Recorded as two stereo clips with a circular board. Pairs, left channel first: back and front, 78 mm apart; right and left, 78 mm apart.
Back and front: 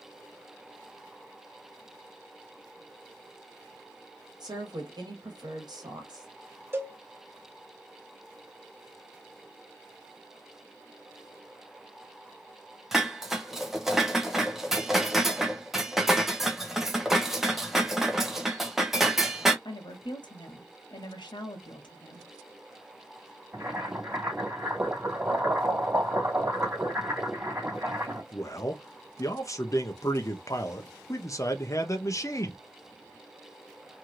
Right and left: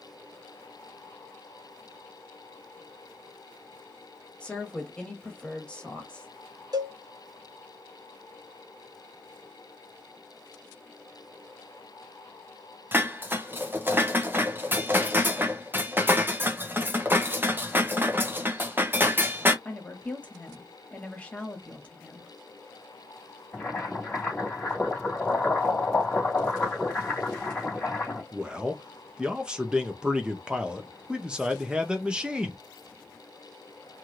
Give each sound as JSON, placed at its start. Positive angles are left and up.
{"t": 4.4, "sound": "a woman speaking", "azimuth_deg": -15, "distance_m": 1.3}
{"t": 6.7, "sound": "a cowbell", "azimuth_deg": 60, "distance_m": 0.7}
{"t": 12.9, "sound": "dishes clattering", "azimuth_deg": 80, "distance_m": 0.7}
{"t": 19.6, "sound": "a woman speaking", "azimuth_deg": -165, "distance_m": 1.1}
{"t": 23.5, "sound": "boiling", "azimuth_deg": -30, "distance_m": 1.7}
{"t": 28.3, "sound": "a man speaking", "azimuth_deg": 165, "distance_m": 0.5}